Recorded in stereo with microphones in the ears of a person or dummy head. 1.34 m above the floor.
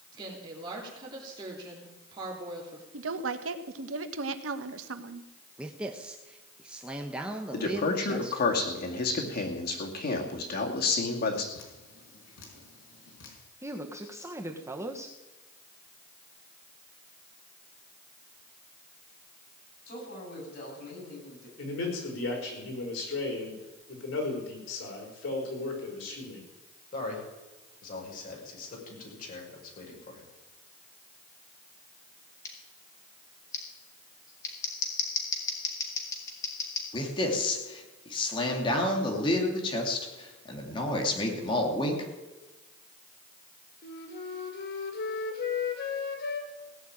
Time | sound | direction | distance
0.1 | a woman speaking | 30° right (ahead or behind) | 3 m
2.9 | a woman speaking | 80° right | 1.1 m
5.6 | a man speaking | 10° right (ahead or behind) | 1.0 m
7.5 | a man speaking | 55° left (ahead or behind) | 2 m
11.5 | dripping | 75° left (ahead or behind) | 4 m
13.6 | a woman speaking | 15° right (ahead or behind) | 1.4 m
19.9 | a man speaking | 60° left (ahead or behind) | 9.5 m
21.6 | a man speaking | 80° left | 4.5 m
26.9 | a man speaking | 50° left (ahead or behind) | 6 m
32.5 | scissors | 15° left (ahead or behind) | 4 m
36.9 | a man speaking | 30° left (ahead or behind) | 2.5 m
43.8 | a flute | 60° left (ahead or behind) | 1.7 m